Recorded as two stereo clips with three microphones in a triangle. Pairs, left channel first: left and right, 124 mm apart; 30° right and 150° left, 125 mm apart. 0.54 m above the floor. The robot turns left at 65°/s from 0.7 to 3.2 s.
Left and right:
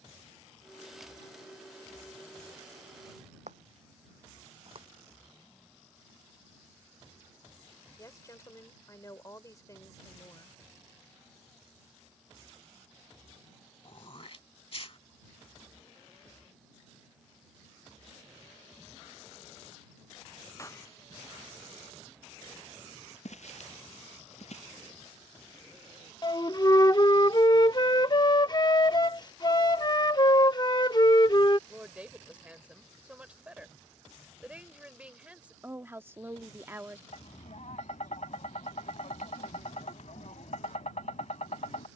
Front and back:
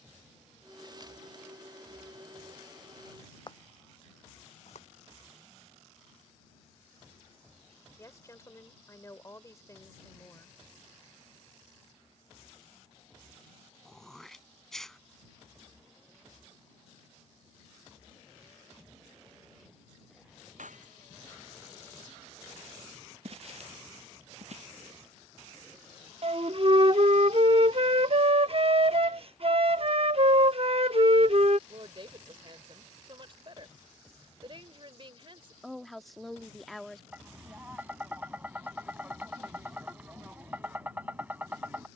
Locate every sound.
3.5 s footsteps: 80° right; by 4.9 s 50° right
8.0 s a woman speaking: 30° left
13.8 s throat clearing: 55° left
20.6 s breaking glass: 155° left
23.2 s footsteps: 115° left; by 24.6 s 120° left
26.2 s a flute: 135° left
31.7 s a woman speaking: 170° right
35.6 s a woman speaking: 120° right
37.1 s tapping: 75° left